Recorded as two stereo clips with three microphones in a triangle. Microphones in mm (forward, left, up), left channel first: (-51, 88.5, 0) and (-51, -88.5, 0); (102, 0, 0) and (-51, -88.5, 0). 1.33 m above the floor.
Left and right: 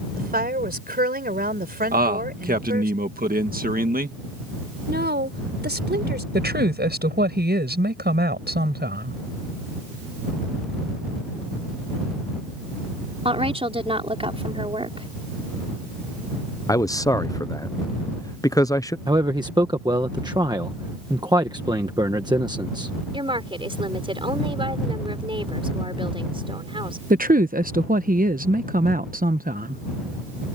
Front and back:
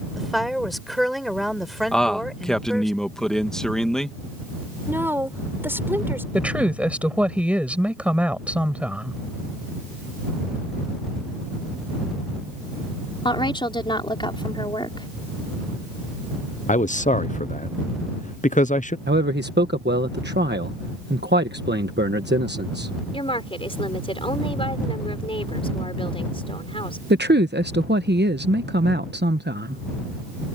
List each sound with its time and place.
0.2 s a woman speaking: 60° right
1.9 s a man speaking: 55° right
4.9 s a woman speaking: 70° right
6.3 s a woman speaking: 65° right
13.2 s a woman speaking: 35° right
16.7 s a man speaking: 30° left
19.1 s a man speaking: 155° right
23.1 s a woman speaking: 30° right
27.1 s a woman speaking: 130° right